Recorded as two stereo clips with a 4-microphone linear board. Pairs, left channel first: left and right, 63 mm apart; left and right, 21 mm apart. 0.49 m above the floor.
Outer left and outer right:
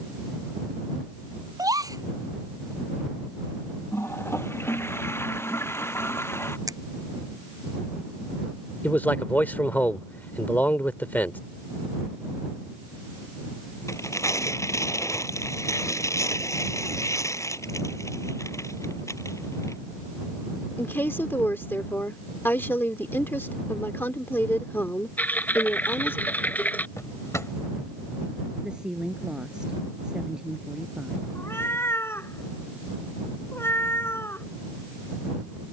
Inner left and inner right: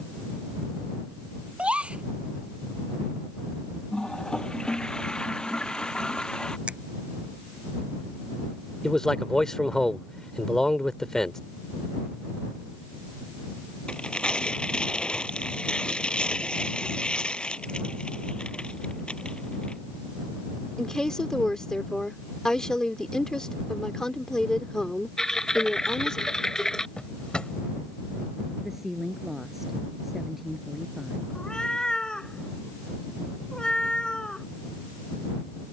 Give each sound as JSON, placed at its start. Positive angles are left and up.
{"t": 1.6, "sound": "a gasp", "side_deg": -70}
{"t": 3.9, "sound": "a toilet flushing", "side_deg": 40}
{"t": 6.7, "sound": "a finger snap", "side_deg": -70}
{"t": 8.8, "sound": "a man speaking", "side_deg": 30}
{"t": 13.9, "sound": "tearing paper", "side_deg": 55}
{"t": 20.8, "sound": "a woman speaking", "side_deg": 35}
{"t": 25.2, "sound": "typing on a keyboard", "side_deg": 25}
{"t": 27.0, "sound": "a drawer", "side_deg": 55}
{"t": 28.6, "sound": "a woman speaking", "side_deg": -15}
{"t": 31.4, "sound": "a cat meowing", "side_deg": 45}